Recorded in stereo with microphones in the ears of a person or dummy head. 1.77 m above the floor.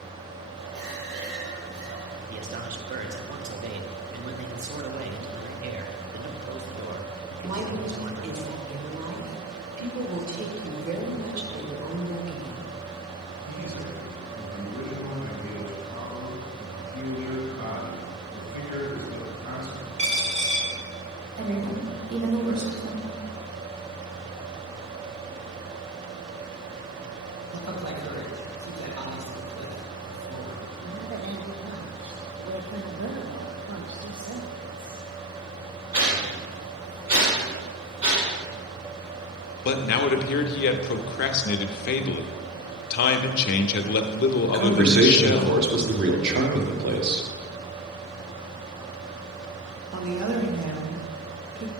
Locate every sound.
0.7 s a cough: 80° right, 1.3 m
2.3 s a man speaking: 35° right (ahead or behind), 0.7 m
7.4 s a woman speaking: 40° right (ahead or behind), 1.4 m
13.4 s a man speaking: 50° right (ahead or behind), 3 m
20.0 s a dropped coin: 20° right (ahead or behind), 1.4 m
21.4 s a woman speaking: 55° right (ahead or behind), 1.3 m
27.5 s a man speaking: 50° right (ahead or behind), 1.2 m
30.8 s a woman speaking: 60° right (ahead or behind), 0.6 m
35.9 s a whoosh: 30° right (ahead or behind), 2 m
39.6 s a man speaking: 55° left (ahead or behind), 0.5 m
44.5 s a man speaking: 50° right (ahead or behind), 1.0 m
49.9 s a woman speaking: 65° right (ahead or behind), 1.3 m